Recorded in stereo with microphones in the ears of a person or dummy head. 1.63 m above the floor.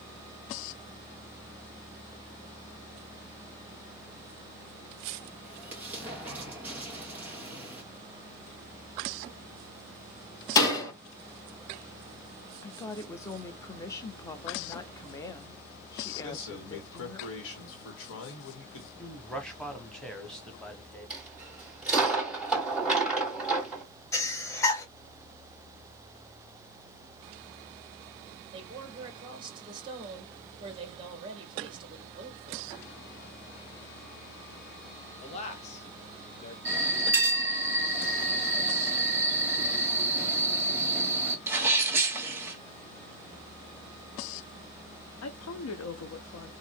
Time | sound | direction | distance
5.4 | an explosion | 10° right (ahead or behind) | 1.9 m
10.6 | a door slam | 20° left (ahead or behind) | 1.5 m
12.6 | a woman speaking | 20° left (ahead or behind) | 0.5 m
16.2 | a man speaking | 75° left (ahead or behind) | 1.7 m
19.0 | a man speaking | 5° left (ahead or behind) | 0.9 m
21.1 | a dropped coin | 5° right (ahead or behind) | 2.5 m
24.1 | breathing | 15° left (ahead or behind) | 1.5 m
28.5 | a woman speaking | 30° right (ahead or behind) | 2 m
35.2 | a man speaking | 40° left (ahead or behind) | 1.4 m
36.6 | a bell | 15° right (ahead or behind) | 2.5 m
41.5 | a sneeze | 15° right (ahead or behind) | 2.5 m
45.2 | a woman speaking | 75° left (ahead or behind) | 0.8 m